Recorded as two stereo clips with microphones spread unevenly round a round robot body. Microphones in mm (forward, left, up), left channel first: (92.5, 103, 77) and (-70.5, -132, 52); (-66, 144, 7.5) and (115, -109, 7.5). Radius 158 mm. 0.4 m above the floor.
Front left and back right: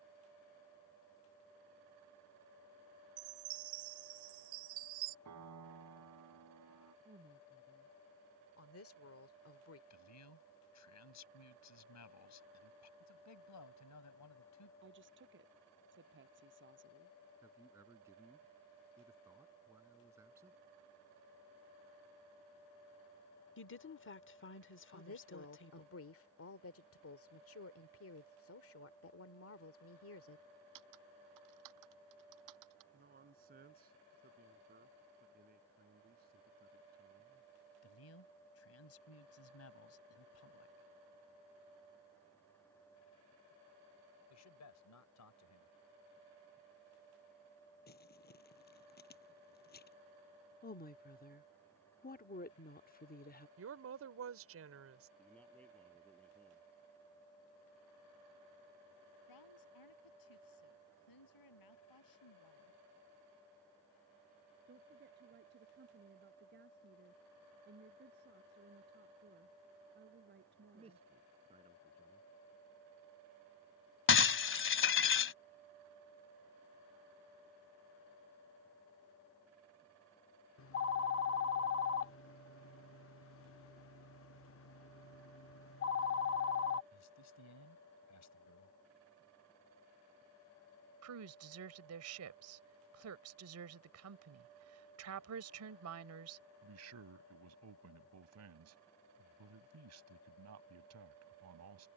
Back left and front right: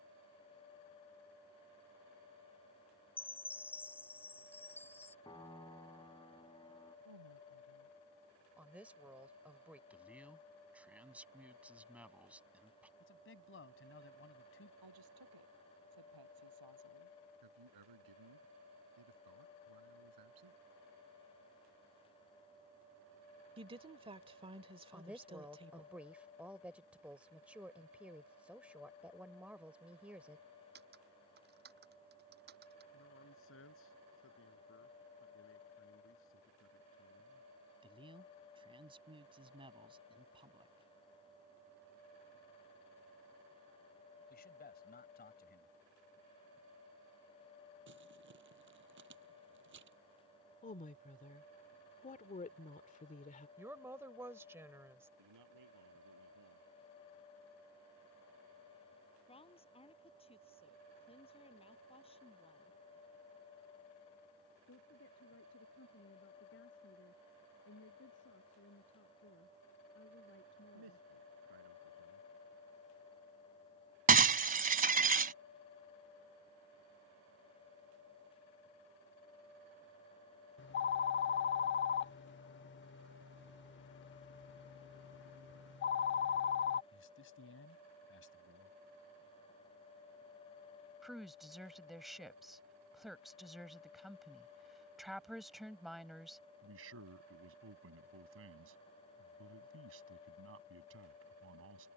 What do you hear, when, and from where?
3.2 s a chime: 150° right
5.2 s a piano: 155° right
7.0 s a woman speaking: 60° right
8.6 s a woman speaking: 30° left
9.9 s a man speaking: 30° left
13.0 s a man speaking: 80° left
14.8 s a woman speaking: 75° right
17.4 s a man speaking: 45° right
23.6 s a woman speaking: 15° left
24.9 s a woman speaking: 30° left
30.8 s typing on a keyboard: 115° right
32.9 s a man speaking: 175° left
37.8 s a man speaking: 20° left
44.3 s a man speaking: 70° left
47.9 s crumpling: straight ahead
50.6 s a woman speaking: 85° left
53.6 s a woman speaking: 135° right
55.2 s a man speaking: 30° right
59.3 s a woman speaking: 55° left
64.7 s a woman speaking: straight behind
70.7 s a man speaking: 55° right
74.1 s breaking glass: 10° left
80.6 s a phone ringing: 85° left
86.9 s a man speaking: 80° left
91.0 s a woman speaking: 145° right
96.6 s a man speaking: 100° right